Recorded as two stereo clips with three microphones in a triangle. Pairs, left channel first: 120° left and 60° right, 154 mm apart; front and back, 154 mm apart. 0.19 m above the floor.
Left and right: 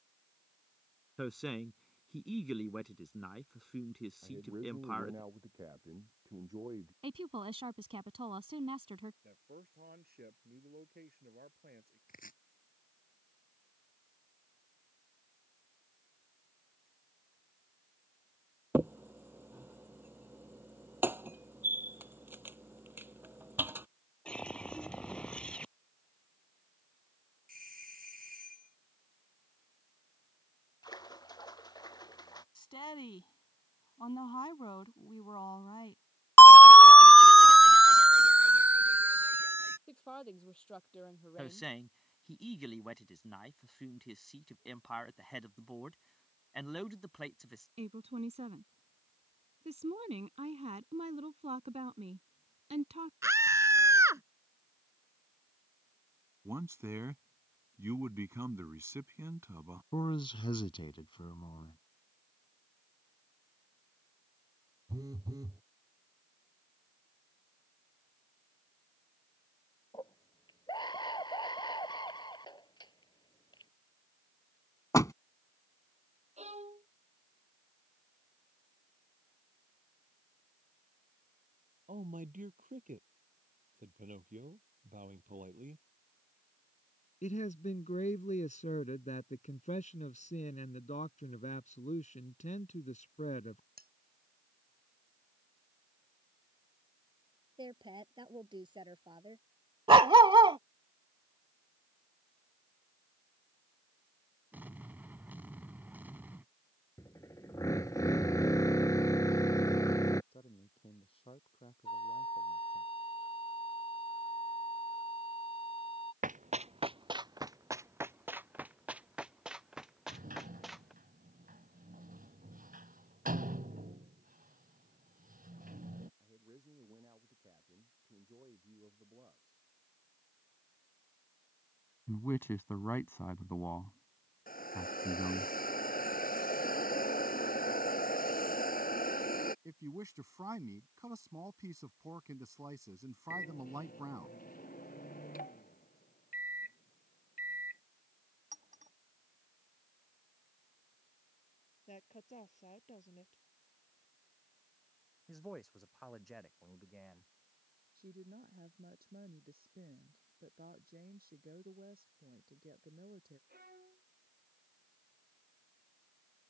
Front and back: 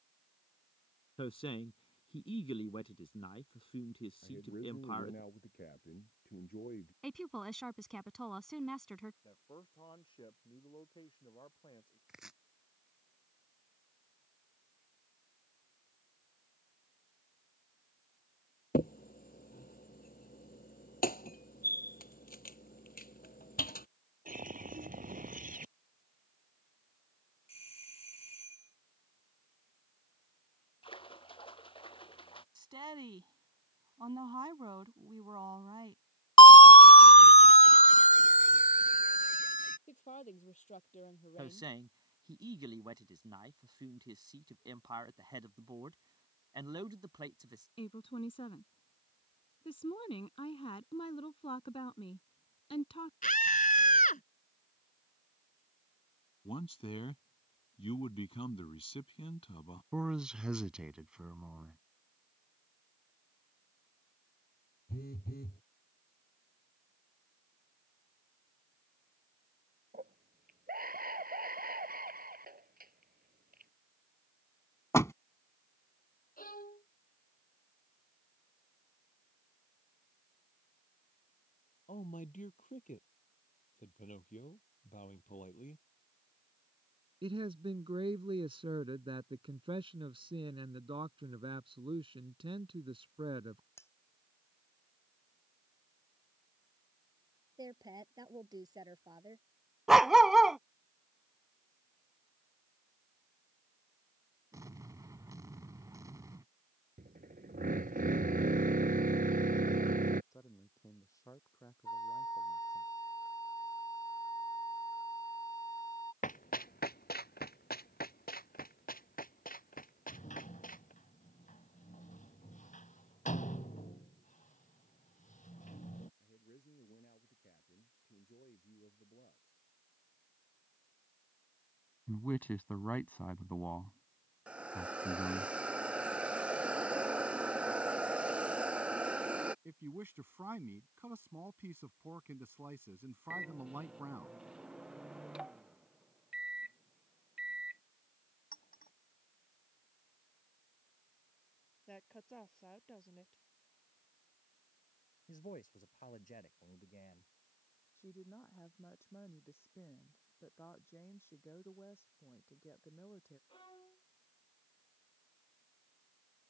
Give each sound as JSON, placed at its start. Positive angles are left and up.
{"t": 1.2, "sound": "a man speaking", "azimuth_deg": 30}
{"t": 4.2, "sound": "a man speaking", "azimuth_deg": 5}
{"t": 7.0, "sound": "a woman speaking", "azimuth_deg": -85}
{"t": 9.2, "sound": "a man speaking", "azimuth_deg": -60}
{"t": 12.1, "sound": "chopping", "azimuth_deg": 95}
{"t": 18.7, "sound": "a crack", "azimuth_deg": 15}
{"t": 24.2, "sound": "a whoosh", "azimuth_deg": -155}
{"t": 27.5, "sound": "a doorbell", "azimuth_deg": -45}
{"t": 30.8, "sound": "a splash", "azimuth_deg": 55}
{"t": 32.5, "sound": "a woman speaking", "azimuth_deg": 150}
{"t": 36.4, "sound": "a siren", "azimuth_deg": 50}
{"t": 39.9, "sound": "a woman speaking", "azimuth_deg": 35}
{"t": 41.4, "sound": "a man speaking", "azimuth_deg": -150}
{"t": 47.8, "sound": "a woman speaking", "azimuth_deg": -35}
{"t": 53.2, "sound": "a scream", "azimuth_deg": 10}
{"t": 56.5, "sound": "a man speaking", "azimuth_deg": 0}
{"t": 59.9, "sound": "a man speaking", "azimuth_deg": 100}
{"t": 64.9, "sound": "a phone buzzing", "azimuth_deg": 5}
{"t": 69.9, "sound": "a scream", "azimuth_deg": 180}
{"t": 74.9, "sound": "a door slam", "azimuth_deg": 65}
{"t": 76.4, "sound": "a violin", "azimuth_deg": -15}
{"t": 81.9, "sound": "a man speaking", "azimuth_deg": -30}
{"t": 87.2, "sound": "a man speaking", "azimuth_deg": 135}
{"t": 93.8, "sound": "cutlery clinking", "azimuth_deg": -75}
{"t": 97.6, "sound": "a woman speaking", "azimuth_deg": -120}
{"t": 99.9, "sound": "a dog barking", "azimuth_deg": -95}
{"t": 104.5, "sound": "an explosion", "azimuth_deg": -130}
{"t": 107.0, "sound": "a drill", "azimuth_deg": -170}
{"t": 110.3, "sound": "a man speaking", "azimuth_deg": 70}
{"t": 111.8, "sound": "a flute", "azimuth_deg": 70}
{"t": 116.2, "sound": "running footsteps", "azimuth_deg": -30}
{"t": 120.1, "sound": "a sliding door", "azimuth_deg": -35}
{"t": 126.2, "sound": "a man speaking", "azimuth_deg": 5}
{"t": 132.1, "sound": "a man speaking", "azimuth_deg": 65}
{"t": 134.5, "sound": "a hiss", "azimuth_deg": 100}
{"t": 139.7, "sound": "a man speaking", "azimuth_deg": -115}
{"t": 143.3, "sound": "a microwave", "azimuth_deg": 95}
{"t": 148.5, "sound": "a clink", "azimuth_deg": -25}
{"t": 151.9, "sound": "a woman speaking", "azimuth_deg": 85}
{"t": 155.3, "sound": "a man speaking", "azimuth_deg": 30}
{"t": 157.9, "sound": "a woman speaking", "azimuth_deg": -75}
{"t": 163.5, "sound": "a violin", "azimuth_deg": -60}